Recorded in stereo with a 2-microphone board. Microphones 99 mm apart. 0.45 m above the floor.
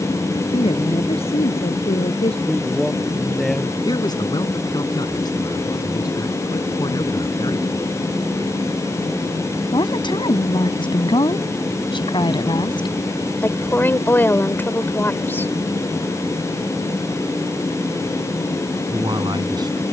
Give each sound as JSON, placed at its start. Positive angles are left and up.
{"t": 0.5, "sound": "a woman speaking", "side_deg": 80}
{"t": 2.5, "sound": "a man speaking", "side_deg": 5}
{"t": 3.9, "sound": "a man speaking", "side_deg": 45}
{"t": 9.7, "sound": "a woman speaking", "side_deg": 55}
{"t": 13.4, "sound": "a woman speaking", "side_deg": 20}
{"t": 18.9, "sound": "a man speaking", "side_deg": -45}